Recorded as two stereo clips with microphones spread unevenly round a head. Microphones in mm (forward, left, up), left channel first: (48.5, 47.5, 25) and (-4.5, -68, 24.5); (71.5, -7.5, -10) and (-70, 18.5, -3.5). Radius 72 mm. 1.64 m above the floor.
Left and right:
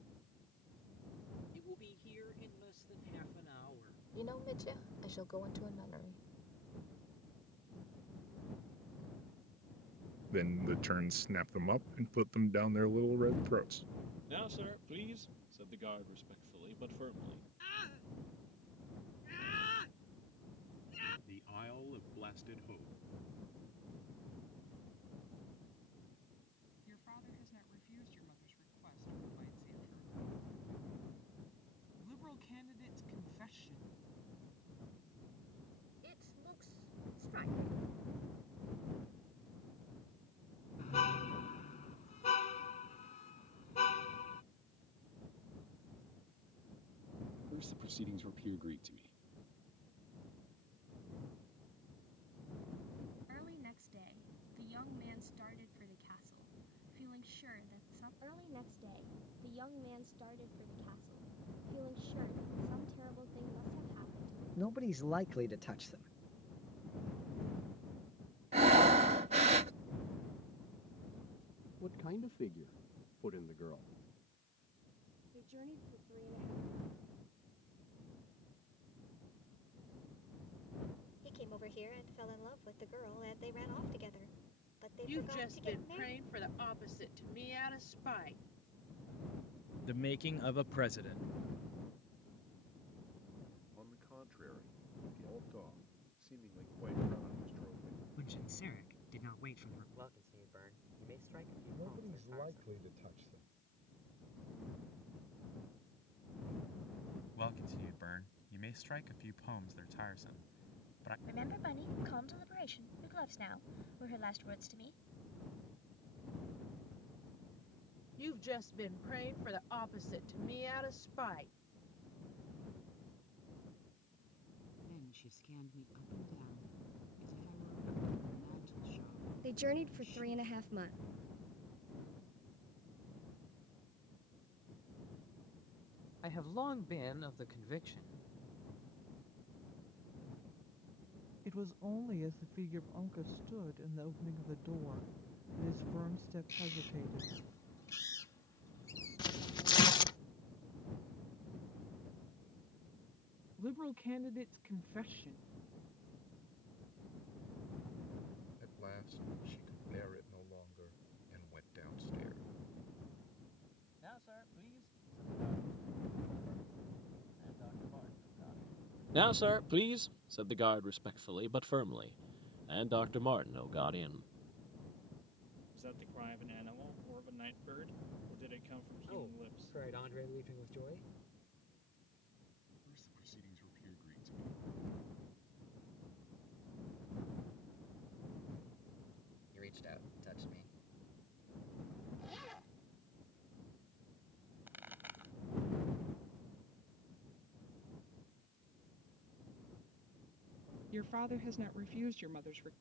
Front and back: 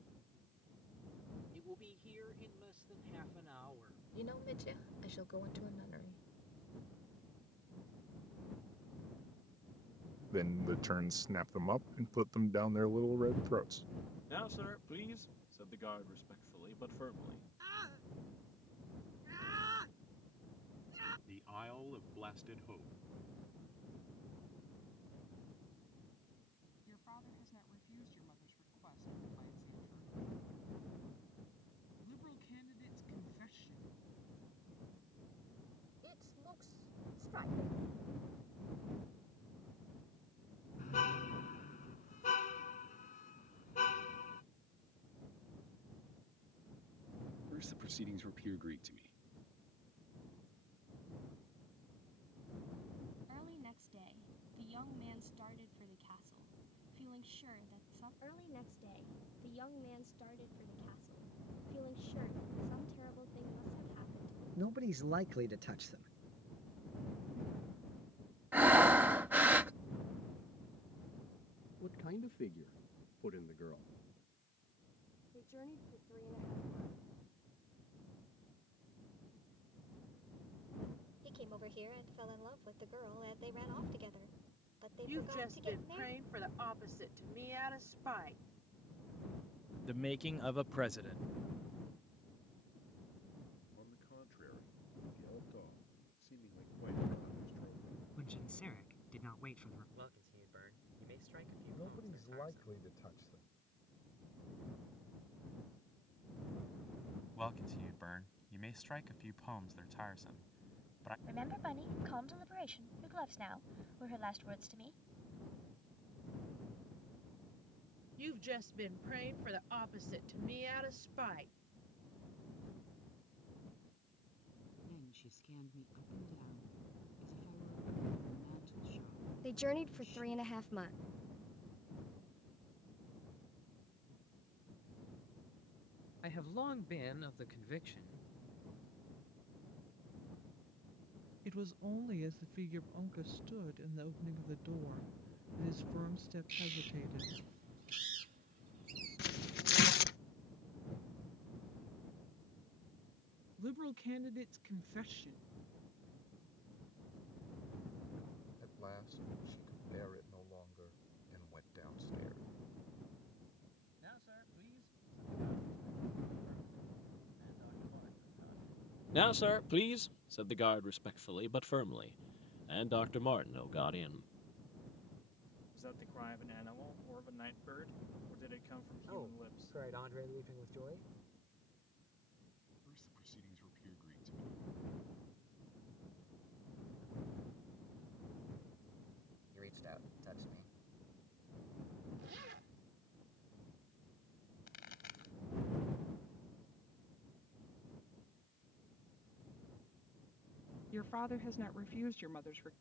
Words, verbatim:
It will be here in less than half an hour. You know, Mitya, I shall go into a nunnery. Then the Terns snap them up and put them down their little red throats. Now, sir, please, said the guard respectfully but firmly. The Isle of Blasted Hope. Your father has not refused your mother's request, replied Sanford. Liberal candidate's confession. It looks striking. First, the proceedings were pure Greek to me. Early next day, the young man started for the castle, feeling sure that some early next day, the young man started for the castle, feeling sure that some terrible thing must have happened. Nobody's likely to touch them. What kind of figure? Put in the girl. The journey took three and a half months. He came over here and fell in love with the girl, and they ran off together. But they You've forgot just to been get praying for the opposite to me out of spite. The making of a president. On the contrary, Fjolkov, seemingly quite proud of his trophy. But Genseric did not wait for the... Well, continued Byrne, you may strike a few... Nobody's likely to touch them. Well, continued Byrne, you may strike a few poems that are tiresome, but I... Remember, Bunny, calm deliberation. Your gloves now, were her last words to me. You've just been praying for the opposite to me out of spite. Then she scanned me up and down, as if I were a mantle shop. They journeyed for three and a half months. I have long been of the conviction. It was only as the figure of Unka stood in the opening of the door that his firm step hesitated. Liberal candidate's confession. At last, she could bear it no longer and went downstairs. Now, sir, please. Now, sir, please, said the guard respectfully but firmly, and Doctor Martineau got in. Was that the cry of an animal or of a night bird, or did it come from human oh, lips? Cried Andre, leaping with joy. First, the proceedings were pure Greek to me. He reached out, touched me. Your father has not refused your mother's request.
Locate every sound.
1.5 s a man speaking: 90° left
4.2 s a woman speaking: 5° left
10.3 s a man speaking: 125° right
14.3 s a man speaking: 85° right
17.6 s a scream: 100° left
21.3 s a man speaking: 85° left
26.9 s a woman speaking: 55° left
32.0 s a woman speaking: 25° right
36.0 s a woman speaking: 125° right
40.8 s a car horn: 30° left
47.5 s a man speaking: 165° right
53.3 s a woman speaking: 140° right
58.2 s a woman speaking: 60° right
64.6 s a man speaking: 155° left
68.5 s breathing: 125° right
71.8 s a man speaking: 20° left
75.3 s a woman speaking: 85° right
81.2 s a woman speaking: 115° left
85.1 s a woman speaking: 100° left
89.9 s a man speaking: 80° left
93.8 s a man speaking: 30° right
98.2 s a man speaking: 70° left
100.0 s a man speaking: 170° left
101.7 s a man speaking: 80° right
107.4 s a man speaking: 75° left
111.3 s a woman speaking: 85° left
118.2 s a woman speaking: 135° left
124.8 s a woman speaking: 35° left
129.4 s a woman speaking: 100° right
136.2 s a man speaking: 5° left
141.4 s a woman speaking: 170° left
146.5 s a bird: 135° left
149.2 s tearing paper: 10° left
153.6 s a woman speaking: 165° left
158.6 s a man speaking: 55° left
164.0 s a man speaking: 155° left
169.1 s a man speaking: 60° right
175.7 s a man speaking: 80° right
179.1 s a man speaking: 100° left
182.8 s a man speaking: 75° left
189.5 s a man speaking: 100° left
192.2 s a zipper: 155° left
194.7 s a pop: 40° right
200.9 s a woman speaking: 90° right